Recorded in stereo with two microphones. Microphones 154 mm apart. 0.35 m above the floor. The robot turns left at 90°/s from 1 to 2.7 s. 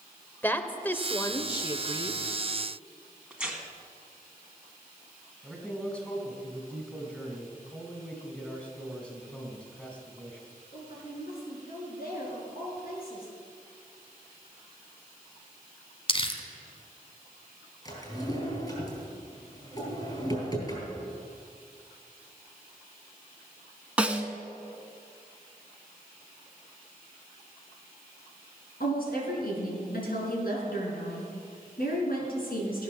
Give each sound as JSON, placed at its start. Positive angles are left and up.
{"t": 0.4, "sound": "a woman speaking", "azimuth_deg": 155, "distance_m": 1.0}
{"t": 3.3, "sound": "tearing paper", "side_deg": -5, "distance_m": 2.0}
{"t": 5.4, "sound": "a man speaking", "side_deg": 5, "distance_m": 3.0}
{"t": 10.7, "sound": "a woman speaking", "side_deg": 75, "distance_m": 5.5}
{"t": 16.1, "sound": "crumpling", "side_deg": 35, "distance_m": 1.1}
{"t": 17.9, "sound": "a drawer", "side_deg": 25, "distance_m": 4.0}
{"t": 24.0, "sound": "a snare drum", "side_deg": -10, "distance_m": 1.1}
{"t": 28.8, "sound": "a woman speaking", "side_deg": 75, "distance_m": 4.5}